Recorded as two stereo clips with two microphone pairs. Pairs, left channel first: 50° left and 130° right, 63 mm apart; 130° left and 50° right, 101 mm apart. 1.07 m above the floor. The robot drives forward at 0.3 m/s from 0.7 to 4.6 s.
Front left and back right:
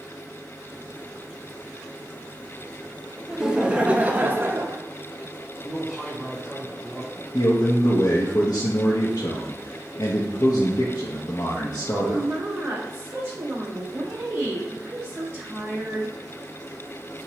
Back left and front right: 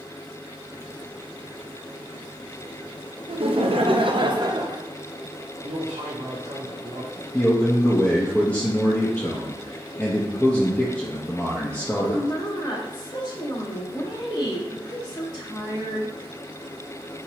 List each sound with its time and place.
3.3 s laughter: 45° right, 0.7 m; by 4.8 s 90° right, 0.5 m
5.6 s a man speaking: 25° right, 0.7 m
7.3 s a man speaking: 55° left, 0.8 m
11.9 s a woman speaking: straight behind, 1.7 m